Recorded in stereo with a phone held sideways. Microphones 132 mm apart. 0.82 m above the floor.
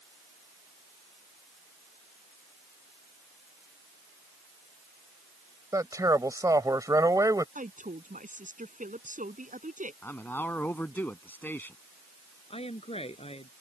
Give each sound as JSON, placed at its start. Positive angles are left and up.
{"t": 5.7, "sound": "a man speaking", "side_deg": -25}
{"t": 7.5, "sound": "a woman speaking", "side_deg": -80}
{"t": 10.0, "sound": "a man speaking", "side_deg": 15}
{"t": 12.5, "sound": "a woman speaking", "side_deg": 50}